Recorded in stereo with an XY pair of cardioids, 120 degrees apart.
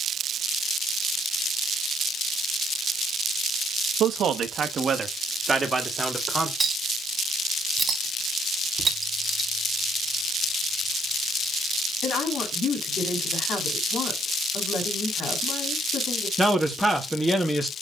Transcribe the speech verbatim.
Close hold, they attack the weather, guided by the sound of con. And I want you to get into the habit at once of letting me have my little... Now it has passed, and the enemy is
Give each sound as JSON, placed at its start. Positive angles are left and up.
{"t": 4.0, "sound": "a man speaking", "azimuth_deg": -65, "distance_m": 1.0}
{"t": 6.6, "sound": "a clink", "azimuth_deg": -30, "distance_m": 2.0}
{"t": 12.0, "sound": "a woman speaking", "azimuth_deg": 55, "distance_m": 3.0}
{"t": 16.4, "sound": "a man speaking", "azimuth_deg": 5, "distance_m": 1.2}